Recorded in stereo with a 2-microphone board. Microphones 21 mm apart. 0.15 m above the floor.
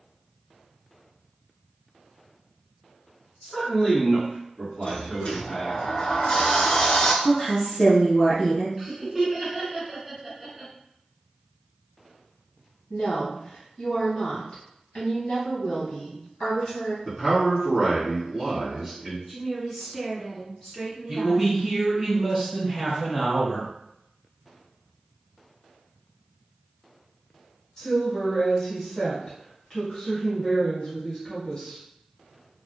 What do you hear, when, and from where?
3.4 s a man speaking: 25° left (ahead or behind), 1.2 m
4.8 s a sliding door: 55° left (ahead or behind), 0.6 m
7.2 s a woman speaking: 40° left (ahead or behind), 1.5 m
8.8 s laughter: 10° right (ahead or behind), 2.0 m
12.9 s a woman speaking: 55° left (ahead or behind), 2.0 m
17.1 s a man speaking: 5° left (ahead or behind), 1.3 m
19.3 s a woman speaking: 15° left (ahead or behind), 1.3 m
21.1 s a man speaking: 10° left (ahead or behind), 1.2 m
27.8 s a woman speaking: 25° left (ahead or behind), 1.6 m